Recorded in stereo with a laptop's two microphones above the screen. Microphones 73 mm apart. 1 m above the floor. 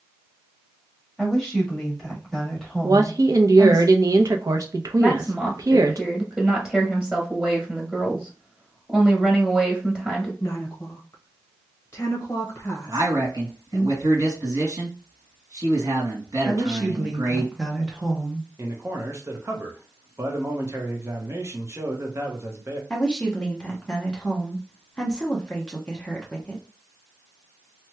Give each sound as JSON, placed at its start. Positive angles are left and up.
{"t": 1.2, "sound": "a woman speaking", "side_deg": 0, "distance_m": 1.3}
{"t": 2.8, "sound": "a woman speaking", "side_deg": -50, "distance_m": 0.6}
{"t": 5.0, "sound": "a woman speaking", "side_deg": -5, "distance_m": 1.3}
{"t": 10.4, "sound": "a woman speaking", "side_deg": 35, "distance_m": 0.9}
{"t": 12.9, "sound": "a man speaking", "side_deg": -60, "distance_m": 1.7}
{"t": 16.4, "sound": "a woman speaking", "side_deg": -5, "distance_m": 0.7}
{"t": 18.6, "sound": "a man speaking", "side_deg": -35, "distance_m": 1.0}
{"t": 22.9, "sound": "a woman speaking", "side_deg": 10, "distance_m": 0.7}